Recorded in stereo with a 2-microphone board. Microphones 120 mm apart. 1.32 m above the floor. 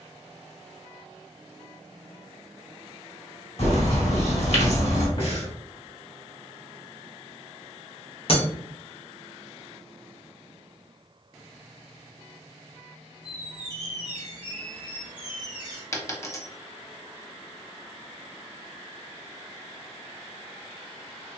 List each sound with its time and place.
3.6 s a bird: 60° left (ahead or behind), 1.5 m
5.2 s breathing: 50° left (ahead or behind), 1.3 m
8.3 s breaking glass: 50° left (ahead or behind), 0.8 m
13.2 s a squeak: 35° left (ahead or behind), 1.6 m
15.9 s a dropped coin: 25° left (ahead or behind), 0.7 m